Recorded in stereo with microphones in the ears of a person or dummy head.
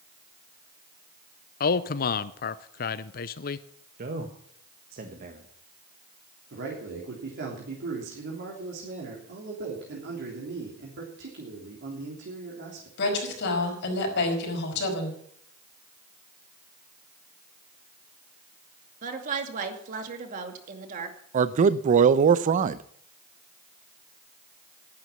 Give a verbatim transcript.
Oh, come on, Parker cried impatiently. Go, said the bear. The right leg would be found to be bruised in a marvelous manner all about and under the knee, and particularly on the interior aspect. Dredge with flour and let bake in a hot oven. Butterfly's wife fluttered about in the dark. Are good broiled or fried?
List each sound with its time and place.
1.6 s a man speaking: 50° left (ahead or behind), 0.6 m
4.0 s a man speaking: 45° right (ahead or behind), 1.5 m
6.5 s a man speaking: 55° right (ahead or behind), 3.5 m
13.0 s a woman speaking: 65° left (ahead or behind), 5 m
19.0 s a woman speaking: 45° right (ahead or behind), 2.5 m
21.3 s a man speaking: 40° right (ahead or behind), 0.6 m